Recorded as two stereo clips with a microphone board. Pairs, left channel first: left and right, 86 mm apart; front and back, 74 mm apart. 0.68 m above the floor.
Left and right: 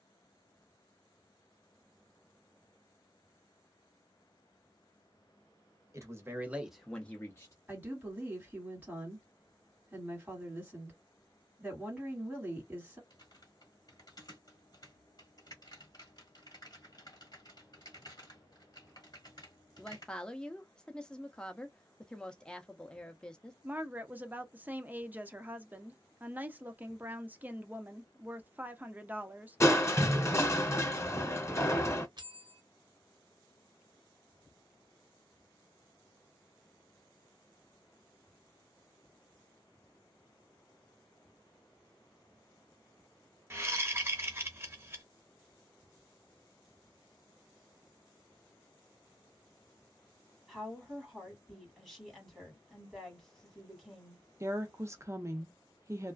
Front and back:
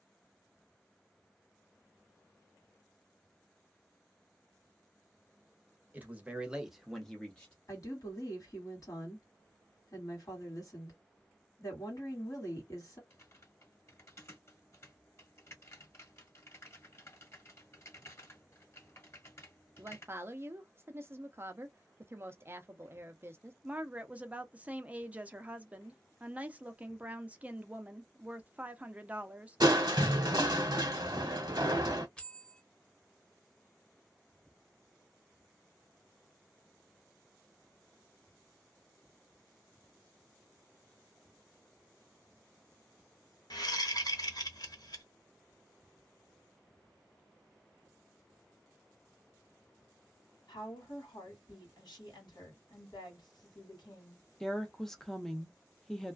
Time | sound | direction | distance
5.9 | a man speaking | 120° right | 0.9 m
7.7 | a woman speaking | 25° right | 1.7 m
13.1 | typing on a keyboard | 50° left | 1.3 m
19.8 | a woman speaking | 160° left | 0.5 m
23.6 | a woman speaking | 135° right | 0.5 m
29.6 | crushing | 145° left | 0.9 m
32.2 | a bell | 75° right | 0.6 m
43.5 | a whoosh | 30° right | 0.8 m
50.5 | a woman speaking | 5° right | 1.6 m
54.4 | a woman speaking | 85° right | 0.6 m